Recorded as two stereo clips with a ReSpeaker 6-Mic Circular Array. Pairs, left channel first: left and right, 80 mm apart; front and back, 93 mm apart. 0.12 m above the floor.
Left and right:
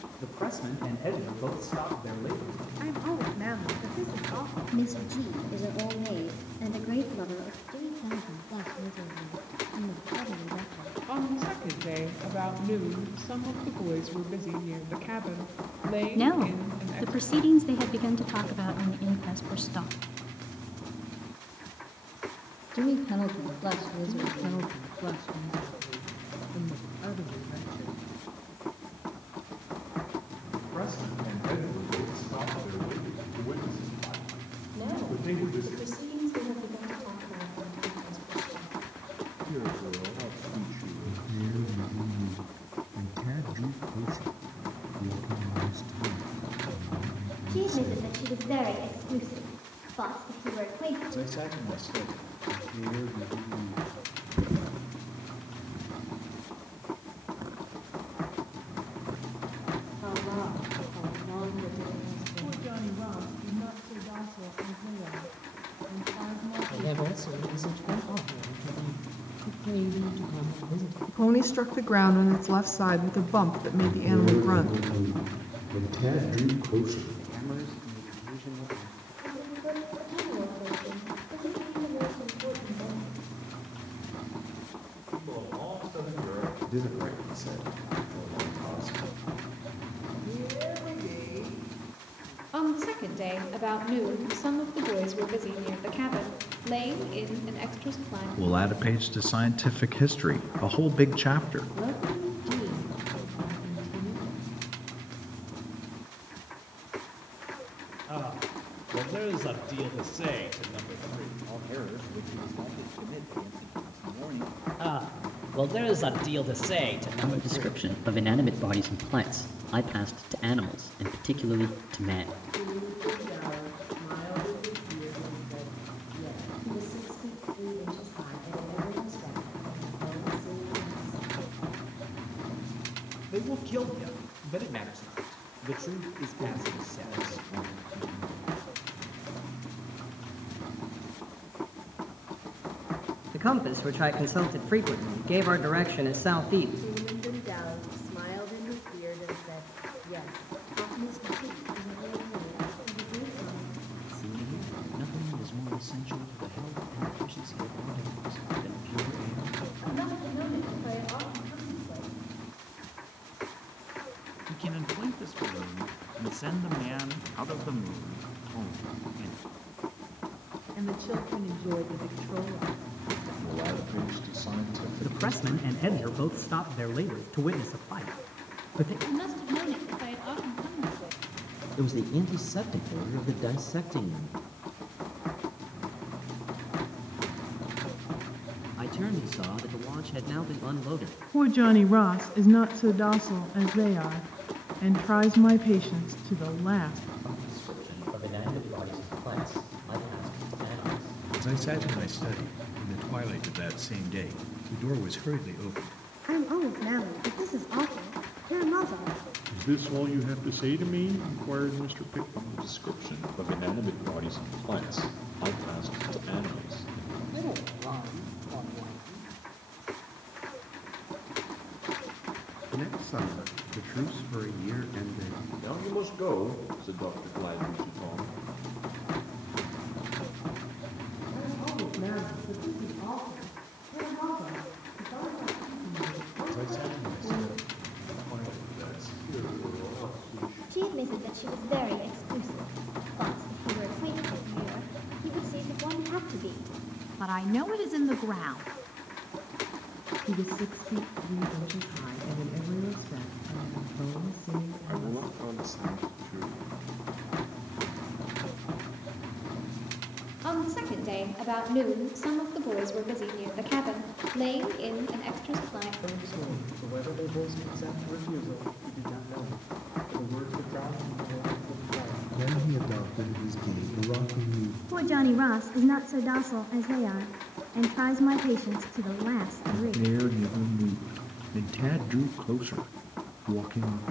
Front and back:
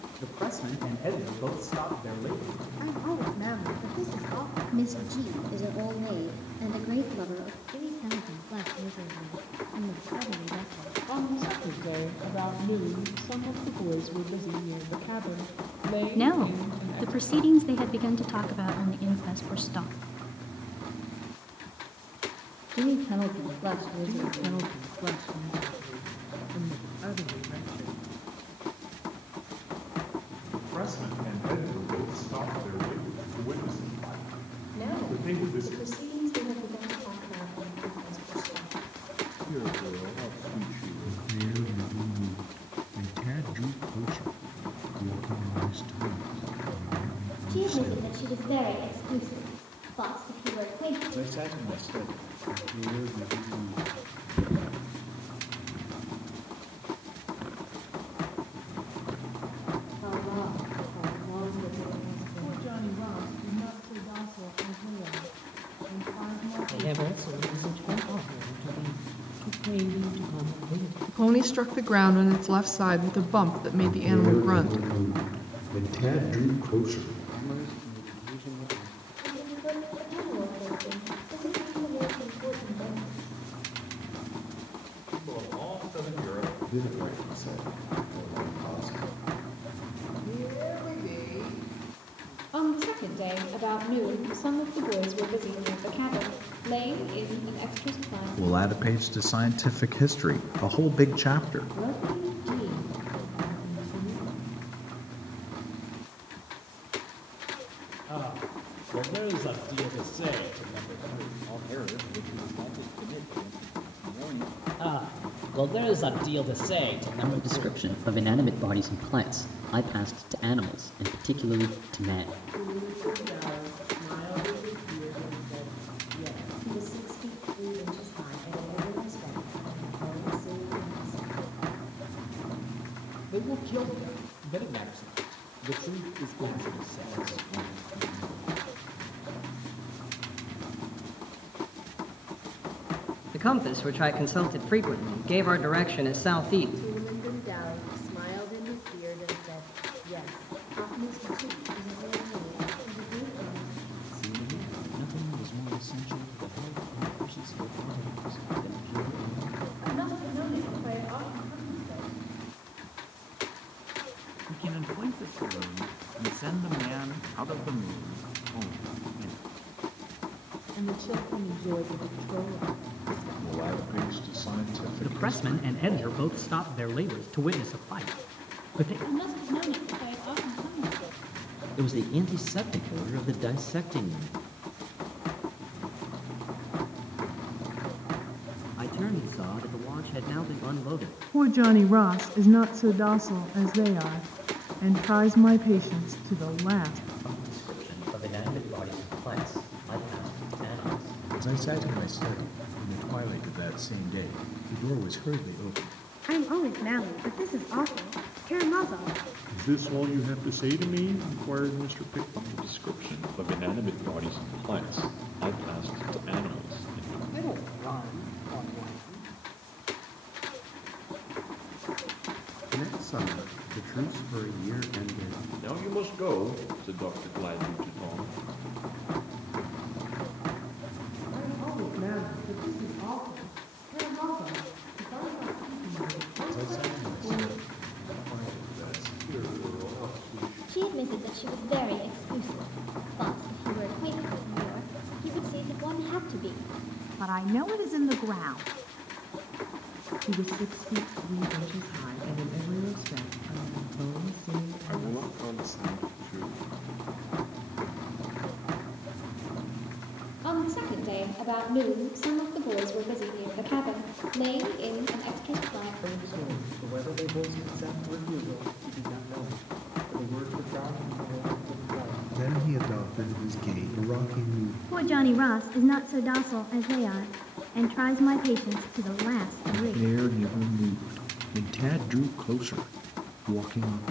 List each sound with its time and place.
0.2 s a man speaking: 60° left, 5.5 m
2.8 s a woman speaking: 20° right, 2.5 m
4.7 s a woman speaking: 135° left, 2 m
7.7 s a woman speaking: 100° left, 3 m
11.1 s a woman speaking: 15° right, 3 m
16.1 s a woman speaking: 45° left, 1.1 m
22.7 s a woman speaking: 115° left, 4 m
24.0 s a woman speaking: 105° left, 1.9 m
30.5 s a man speaking: 95° left, 8 m
34.8 s a woman speaking: 55° right, 7.5 m
39.5 s a man speaking: 55° right, 1.5 m
41.0 s a man speaking: 95° right, 2.5 m
47.5 s a woman speaking: 15° left, 7 m
51.1 s a man speaking: 115° left, 3.5 m
52.5 s a man speaking: 130° left, 2.5 m
54.4 s a thud: 105° right, 0.6 m
60.0 s a woman speaking: 15° left, 6 m
62.4 s a woman speaking: 20° right, 4 m
66.7 s a man speaking: 110° left, 3 m
71.1 s a woman speaking: 105° left, 1.2 m
73.8 s a man speaking: 50° right, 7 m
77.2 s a man speaking: straight ahead, 5.5 m
79.2 s a woman speaking: 55° right, 5 m
85.1 s a man speaking: 50° right, 9.5 m
86.7 s a man speaking: straight ahead, 6 m
90.2 s a woman speaking: 30° right, 5.5 m
92.5 s a woman speaking: straight ahead, 4 m
98.4 s a man speaking: 25° left, 1.3 m
101.8 s a woman speaking: straight ahead, 4 m
108.1 s a man speaking: 10° right, 3 m
111.5 s a man speaking: 45° right, 2.5 m
114.8 s a man speaking: 5° left, 2.5 m
117.2 s a man speaking: 170° right, 1.2 m
122.5 s a woman speaking: 75° left, 5 m
126.7 s a woman speaking: 55° left, 8.5 m
133.3 s a man speaking: 5° left, 3.5 m
136.4 s a man speaking: 25° right, 8.5 m
143.3 s a man speaking: 60° right, 1.4 m
146.8 s a woman speaking: 45° left, 2.5 m
151.0 s a woman speaking: 135° left, 6 m
154.2 s a man speaking: 15° right, 2.5 m
159.8 s a woman speaking: 120° left, 10 m
164.5 s a man speaking: straight behind, 1.1 m
170.8 s a woman speaking: 20° right, 3 m
173.4 s a man speaking: 45° right, 3.5 m
175.0 s a man speaking: 65° left, 1.4 m
179.0 s a woman speaking: 5° left, 3.5 m
181.8 s a man speaking: 80° left, 2 m
188.8 s a man speaking: 25° right, 1.4 m
191.3 s a woman speaking: 155° left, 1.2 m
197.2 s a man speaking: 50° right, 9 m
201.4 s a man speaking: 5° right, 2.0 m
206.3 s a woman speaking: 75° right, 1.8 m
209.5 s a man speaking: 135° right, 1.2 m
212.3 s a man speaking: 105° left, 3 m
217.3 s a woman speaking: 55° right, 3.5 m
222.7 s a man speaking: 30° left, 2 m
225.6 s a man speaking: 60° left, 3.5 m
231.3 s a woman speaking: 90° left, 7 m
236.5 s a man speaking: 50° left, 5.5 m
239.2 s a man speaking: 110° left, 9.5 m
240.7 s a woman speaking: 30° right, 3.5 m
247.2 s a woman speaking: 175° right, 1.1 m
250.3 s a woman speaking: 125° left, 1.7 m
254.8 s a man speaking: 50° right, 1.8 m
260.4 s a woman speaking: straight ahead, 4 m
266.0 s a man speaking: 110° left, 6 m
272.4 s a man speaking: 90° left, 2.5 m
274.9 s a woman speaking: 60° right, 1.7 m
279.7 s a man speaking: 105° right, 1.2 m